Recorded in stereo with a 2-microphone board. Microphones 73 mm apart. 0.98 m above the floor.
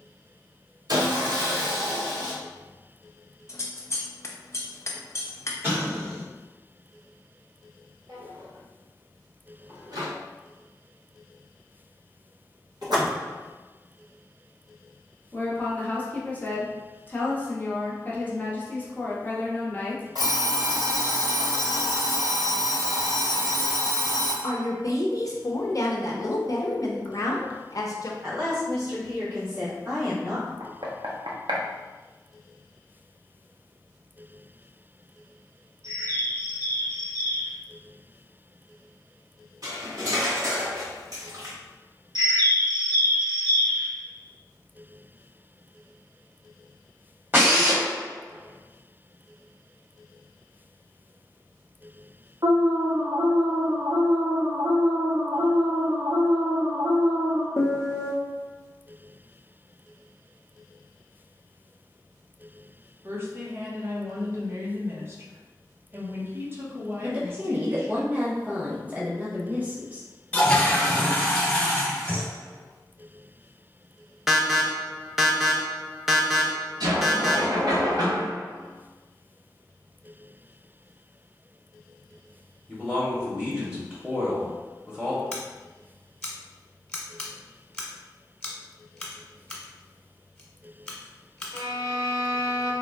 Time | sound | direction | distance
0.9 | sawing | 70° right (ahead or behind) | 1.0 m
3.5 | scissors | 40° left (ahead or behind) | 0.5 m
5.6 | an explosion | 25° right (ahead or behind) | 1.2 m
8.1 | a drawer | 70° right (ahead or behind) | 1.8 m
12.8 | a splash | 65° right (ahead or behind) | 1.6 m
15.3 | a woman speaking | 25° left (ahead or behind) | 0.8 m
20.1 | an alarm clock | 65° right (ahead or behind) | 1.8 m
24.4 | a woman speaking | 50° left (ahead or behind) | 0.6 m
28.2 | a woman speaking | 35° right (ahead or behind) | 1.5 m
30.6 | knocking | 80° right | 0.5 m
35.8 | a bird | 45° right (ahead or behind) | 0.8 m
39.6 | cutlery clinking | 55° right (ahead or behind) | 1.2 m
42.1 | a bird | 80° right | 0.7 m
47.3 | a drill | 30° right (ahead or behind) | 1.6 m
52.4 | an alarm | 70° right (ahead or behind) | 0.6 m
57.6 | a piano | 35° left (ahead or behind) | 0.5 m
63.0 | a woman speaking | 30° right (ahead or behind) | 0.9 m
67.0 | a woman speaking | 20° right (ahead or behind) | 0.5 m
70.3 | a toilet flushing | 20° left (ahead or behind) | 1.0 m
74.3 | an alarm | 5° right (ahead or behind) | 0.6 m
76.8 | knocking | 65° right (ahead or behind) | 1.1 m
82.7 | a man speaking | 10° right (ahead or behind) | 0.8 m
85.3 | scissors | 15° left (ahead or behind) | 1.1 m
91.5 | a violin | 65° right (ahead or behind) | 1.4 m